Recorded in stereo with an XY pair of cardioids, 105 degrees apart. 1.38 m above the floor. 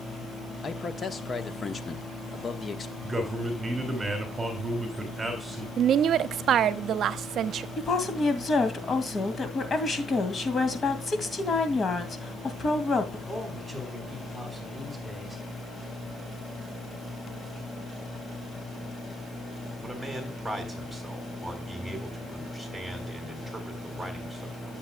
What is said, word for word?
I protest, cried the Frenchman. Above the ex government needed a man upon whom it could absent. The minuet expired with the last century. You possibly observed also that wherever she goes, she wears about sixty-nine yards of pearl rope. All the children keep house in these days. When a man prides himself on being able to understand and interpret the writings of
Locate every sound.
0.6 s a man speaking: 30° left, 1.2 m
3.0 s a man speaking: 20° right, 2.5 m
5.8 s a woman speaking: 65° right, 0.8 m
7.8 s a woman speaking: 35° left, 2 m
13.3 s a man speaking: straight ahead, 4.5 m
19.8 s a man speaking: 5° right, 4 m